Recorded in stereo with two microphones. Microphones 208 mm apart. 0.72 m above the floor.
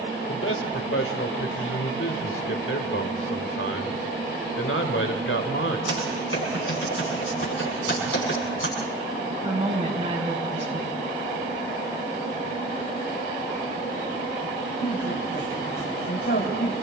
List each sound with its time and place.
0.3 s a man speaking: 80° left, 2 m
5.9 s typing on a keyboard: 80° left, 6.5 m
9.4 s a woman speaking: 35° right (ahead or behind), 4 m
14.8 s a woman speaking: 65° left (ahead or behind), 4.5 m